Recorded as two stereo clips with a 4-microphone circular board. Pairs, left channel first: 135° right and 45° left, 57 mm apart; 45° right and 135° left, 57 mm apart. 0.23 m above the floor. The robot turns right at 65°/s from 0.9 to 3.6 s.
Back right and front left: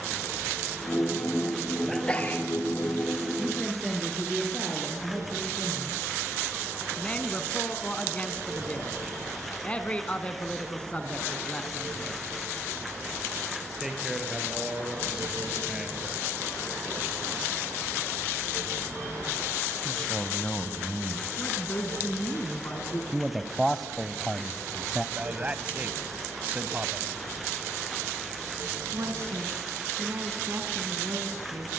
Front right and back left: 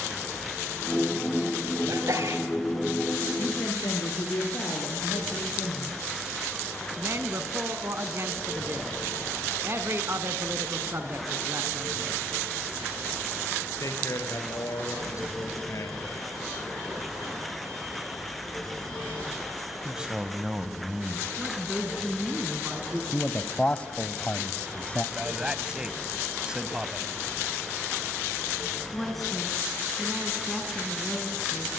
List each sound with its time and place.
1.9 s a sneeze: 140° left, 3.5 m; by 2.4 s 175° left, 3.5 m
3.4 s a woman speaking: 65° right, 5 m; by 6.0 s 50° right, 5 m
7.0 s a man speaking: 160° left, 2 m
13.8 s a man speaking: 40° right, 4.5 m
19.9 s a man speaking: 175° left, 1.5 m
21.4 s a woman speaking: 160° right, 2.5 m
23.1 s a man speaking: 45° right, 1.0 m
25.1 s a man speaking: 75° left, 1.2 m
28.9 s a woman speaking: 45° left, 2.5 m